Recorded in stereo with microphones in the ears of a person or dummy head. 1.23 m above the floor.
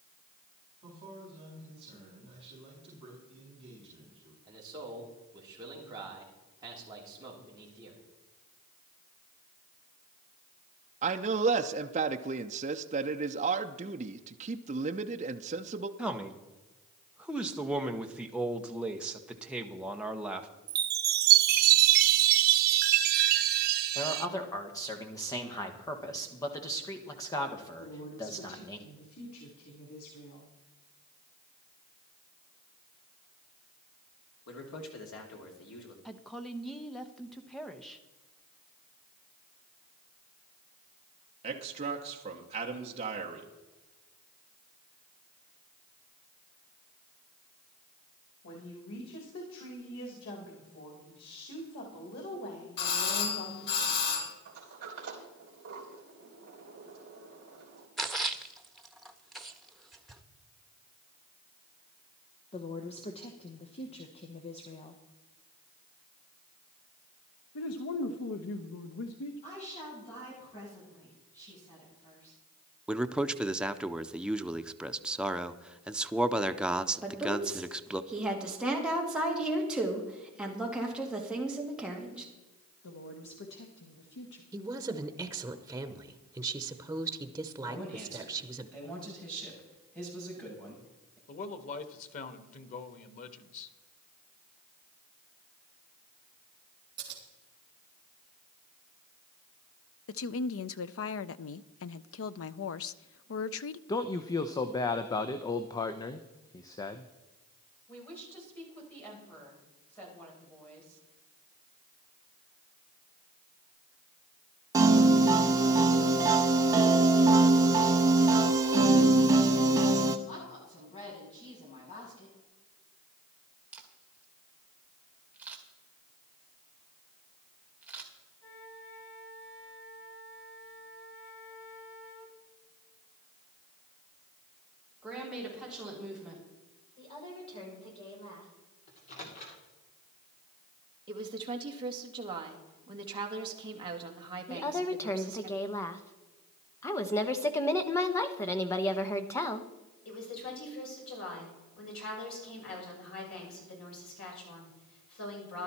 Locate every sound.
0.8 s a man speaking: 25° right (ahead or behind), 4.5 m
4.5 s a man speaking: 15° right (ahead or behind), 3.5 m
11.0 s a man speaking: 35° right (ahead or behind), 0.5 m
16.0 s a man speaking: centre (ahead or behind), 0.9 m
20.7 s a chime: 45° right (ahead or behind), 0.8 m
23.9 s a man speaking: 25° left (ahead or behind), 1.6 m
27.8 s a woman speaking: 50° left (ahead or behind), 3.5 m
34.5 s a man speaking: 80° left, 2.5 m
36.0 s a woman speaking: 5° left (ahead or behind), 0.9 m
41.4 s a man speaking: 30° right (ahead or behind), 1.2 m
48.4 s a woman speaking: 60° left (ahead or behind), 3.5 m
52.8 s a doorbell: 60° left (ahead or behind), 3.5 m
54.5 s a sliding door: 50° right (ahead or behind), 3.5 m
58.0 s a splash: 5° right (ahead or behind), 0.6 m
62.5 s a woman speaking: 35° left (ahead or behind), 1.1 m
67.5 s a man speaking: 85° left, 0.9 m
69.4 s a woman speaking: 45° left (ahead or behind), 8.5 m
72.9 s a man speaking: 5° right (ahead or behind), 0.5 m
77.0 s a woman speaking: centre (ahead or behind), 2.5 m
82.8 s a woman speaking: 75° left (ahead or behind), 1.3 m
84.5 s a woman speaking: 15° right (ahead or behind), 0.6 m
87.7 s a man speaking: 10° left (ahead or behind), 7.5 m
91.3 s a man speaking: 40° left (ahead or behind), 1.2 m
97.0 s scissors: 25° right (ahead or behind), 3 m
100.1 s a woman speaking: 70° left (ahead or behind), 0.6 m
103.9 s a man speaking: 25° left (ahead or behind), 0.6 m
107.9 s a woman speaking: 15° left (ahead or behind), 5 m
114.7 s a piano: 15° right (ahead or behind), 0.7 m
120.3 s a woman speaking: 45° left (ahead or behind), 8 m
123.7 s a camera shutter: 5° right (ahead or behind), 1.5 m
128.4 s a flute: 85° left, 8.5 m
135.0 s a woman speaking: centre (ahead or behind), 3 m
137.0 s a woman speaking: 40° left (ahead or behind), 5.5 m
138.9 s a microwave: 50° left (ahead or behind), 2.5 m
141.1 s a woman speaking: 20° right (ahead or behind), 2.0 m
144.5 s a woman speaking: 20° left (ahead or behind), 0.9 m
150.1 s a woman speaking: 80° left, 6 m